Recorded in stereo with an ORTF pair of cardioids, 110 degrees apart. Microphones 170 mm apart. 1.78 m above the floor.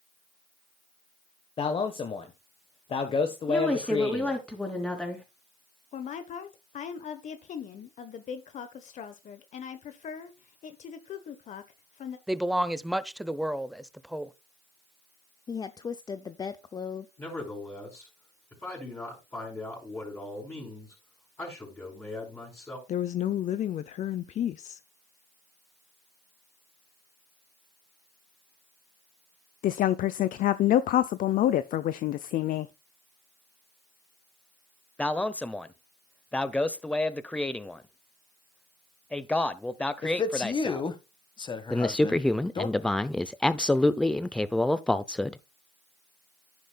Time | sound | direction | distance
1.6 | a man speaking | 35° left | 1.3 m
3.5 | a woman speaking | 5° left | 4 m
5.9 | a woman speaking | 50° left | 1.2 m
12.3 | a woman speaking | 5° right | 0.8 m
15.5 | a woman speaking | 25° left | 0.6 m
17.2 | a man speaking | 15° left | 5.5 m
22.9 | a woman speaking | 50° left | 0.7 m
29.6 | a woman speaking | 60° left | 0.6 m
35.0 | a man speaking | 5° left | 1.0 m
40.0 | a man speaking | 30° left | 1.7 m
41.7 | a man speaking | 5° left | 0.6 m